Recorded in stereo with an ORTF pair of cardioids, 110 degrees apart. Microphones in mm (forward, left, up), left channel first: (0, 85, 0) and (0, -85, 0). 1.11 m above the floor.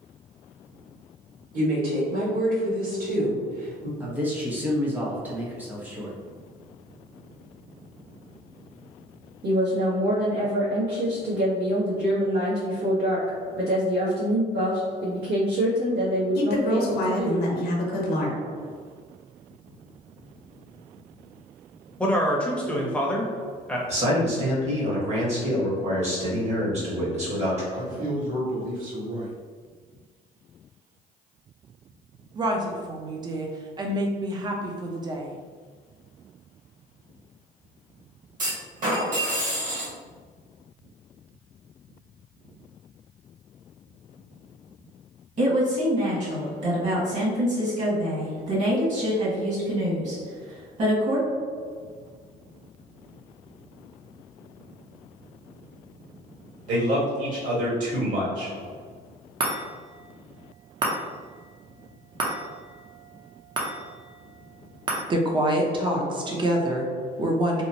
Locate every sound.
1.5 s a woman speaking: 55° right, 1.6 m
4.0 s a man speaking: 10° right, 1.0 m
9.4 s a woman speaking: 65° right, 1.1 m
16.4 s a woman speaking: 70° left, 0.8 m
22.0 s a man speaking: 5° left, 0.7 m
23.9 s a man speaking: 45° right, 1.4 m
27.7 s a man speaking: 55° right, 1.3 m
32.4 s a woman speaking: 25° right, 0.5 m
38.4 s a clunk: 50° right, 1.7 m
45.4 s a woman speaking: 45° right, 1.8 m
56.7 s a man speaking: 50° right, 1.6 m
59.4 s a chime: 30° right, 0.7 m
65.1 s a woman speaking: 30° right, 0.7 m